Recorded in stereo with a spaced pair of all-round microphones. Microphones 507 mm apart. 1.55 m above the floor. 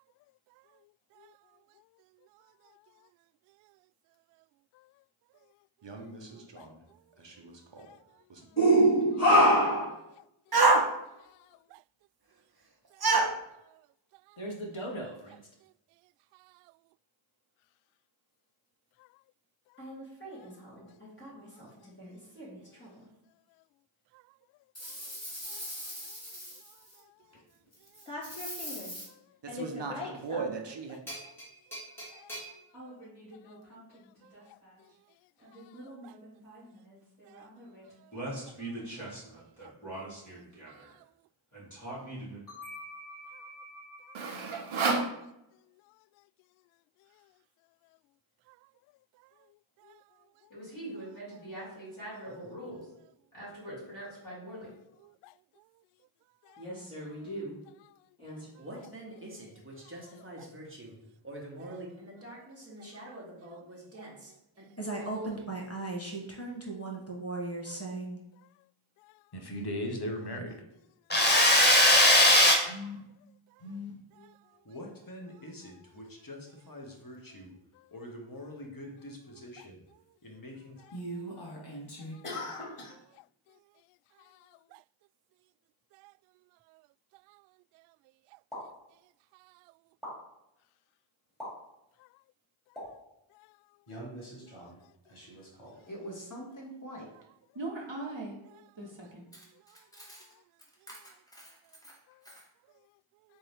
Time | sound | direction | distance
5.8 | a man speaking | 60° right (ahead or behind) | 0.7 m
8.6 | a shout | 30° left (ahead or behind) | 1.9 m
10.5 | a shout | 50° right (ahead or behind) | 0.6 m
14.4 | a man speaking | 65° left (ahead or behind) | 0.7 m
19.8 | a woman speaking | 20° left (ahead or behind) | 1.6 m
24.8 | a rattle | 30° left (ahead or behind) | 1.5 m
28.1 | a woman speaking | 10° left (ahead or behind) | 1.8 m
29.4 | a man speaking | 55° right (ahead or behind) | 0.5 m
31.1 | a bell | 5° left (ahead or behind) | 1.6 m
32.7 | a woman speaking | 10° right (ahead or behind) | 1.8 m
38.1 | a man speaking | 35° left (ahead or behind) | 1.8 m
42.5 | a bell | 40° left (ahead or behind) | 1.6 m
44.1 | sawing | 70° right (ahead or behind) | 0.5 m
50.5 | a woman speaking | 40° left (ahead or behind) | 2 m
56.6 | a woman speaking | 10° left (ahead or behind) | 1.6 m
58.6 | a man speaking | 25° right (ahead or behind) | 0.8 m
62.0 | a woman speaking | 30° right (ahead or behind) | 1.0 m
64.8 | a woman speaking | 30° left (ahead or behind) | 0.7 m
69.3 | a man speaking | 50° left (ahead or behind) | 0.6 m
71.1 | a drill | 20° left (ahead or behind) | 0.5 m
72.7 | a phone buzzing | 75° left (ahead or behind) | 0.8 m
74.7 | a man speaking | 45° left (ahead or behind) | 0.7 m
80.9 | a woman speaking | 50° left (ahead or behind) | 0.7 m
82.2 | a cough | 85° left | 0.7 m
88.5 | a pop | centre (ahead or behind) | 1.8 m
93.9 | a man speaking | 70° left (ahead or behind) | 1.3 m
95.9 | a woman speaking | 40° left (ahead or behind) | 0.8 m
97.5 | a woman speaking | 60° right (ahead or behind) | 0.8 m
99.3 | cutlery clinking | 5° left (ahead or behind) | 0.6 m